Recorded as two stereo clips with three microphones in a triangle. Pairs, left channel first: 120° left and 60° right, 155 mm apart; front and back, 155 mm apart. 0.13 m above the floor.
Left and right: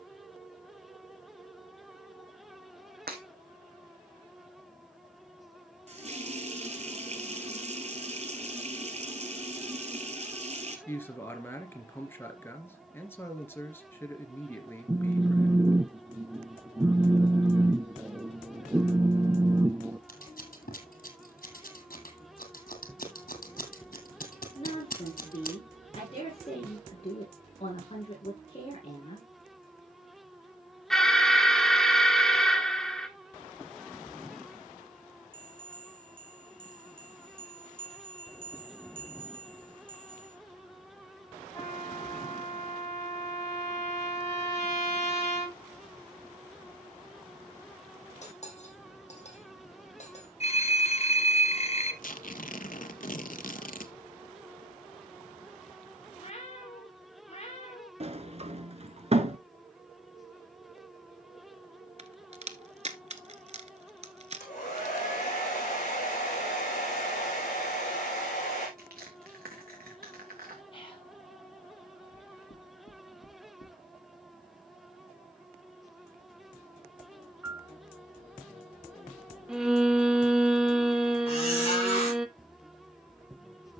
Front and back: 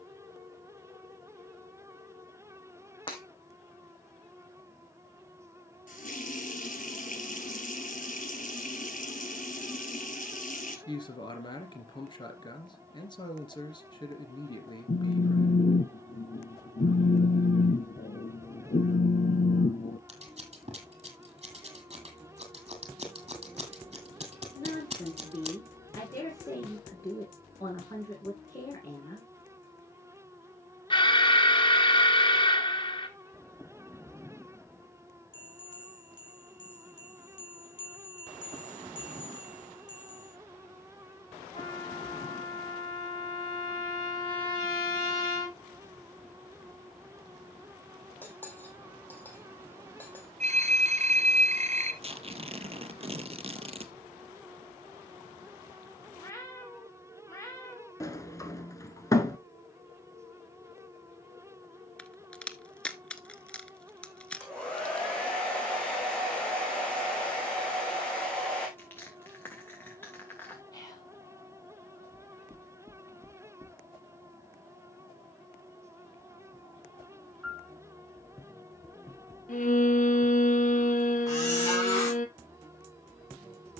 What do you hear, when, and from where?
3.1 s breaking glass: 55° right, 3 m
5.9 s a running tap: 20° right, 2 m
10.9 s a man speaking: 50° left, 2.5 m
14.9 s a phone buzzing: 15° left, 0.6 m
20.1 s scissors: 135° left, 2 m
24.6 s a woman speaking: 65° left, 8.5 m
30.9 s an alarm: 35° left, 1.2 m
35.3 s a bell: 115° right, 2 m
41.5 s a trumpet: 50° left, 6.5 m
48.2 s cutlery clinking: 80° left, 3 m
50.4 s a phone ringing: 150° left, 1.9 m
52.0 s tearing paper: 135° left, 1.0 m
56.2 s a cat meowing: 70° left, 2.5 m
58.0 s a sliding door: 60° right, 1.0 m
62.0 s a crack: 80° right, 0.8 m
64.4 s a hair dryer: 85° left, 5.5 m
68.8 s crushing: 75° right, 3 m
70.7 s whispering: 65° left, 6 m
72.1 s knocking: 110° left, 6.5 m
77.4 s a piano: 110° right, 1.2 m
79.5 s a violin: 25° left, 0.9 m
81.3 s a squeak: 70° left, 6 m